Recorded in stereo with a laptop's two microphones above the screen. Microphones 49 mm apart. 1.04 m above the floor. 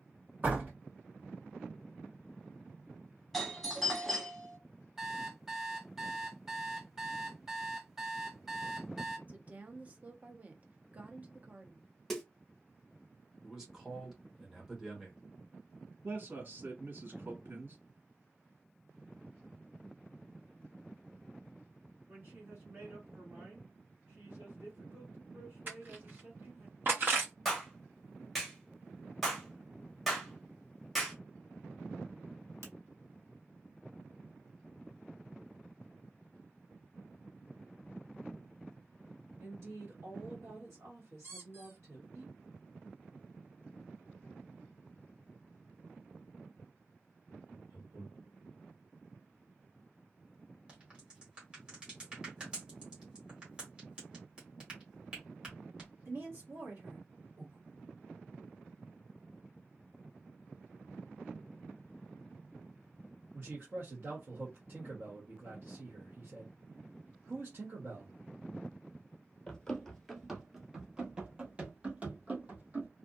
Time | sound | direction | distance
0.4 | a door slam | 40° right (ahead or behind) | 1.2 m
3.3 | a doorbell | 5° left (ahead or behind) | 1.1 m
5.0 | an alarm clock | 10° right (ahead or behind) | 0.7 m
9.3 | a woman speaking | 30° right (ahead or behind) | 0.6 m
12.1 | a snare drum | centre (ahead or behind) | 1.0 m
13.4 | a man speaking | 10° right (ahead or behind) | 1.1 m
16.0 | a man speaking | 50° right (ahead or behind) | 1.5 m
22.1 | a woman speaking | 45° right (ahead or behind) | 1.8 m
25.7 | crushing | 45° right (ahead or behind) | 1.1 m
27.4 | a clap | centre (ahead or behind) | 1.1 m
32.6 | a finger snap | 65° right (ahead or behind) | 1.2 m
39.4 | a woman speaking | 65° right (ahead or behind) | 1.4 m
41.2 | a squeak | 55° right (ahead or behind) | 1.2 m
47.3 | laughter | 50° right (ahead or behind) | 1.7 m
50.7 | a crack | 20° right (ahead or behind) | 1.4 m
56.0 | a woman speaking | 55° right (ahead or behind) | 1.9 m
57.4 | breathing | 55° right (ahead or behind) | 1.9 m
63.3 | a man speaking | 45° right (ahead or behind) | 0.9 m
69.5 | running footsteps | 15° left (ahead or behind) | 1.1 m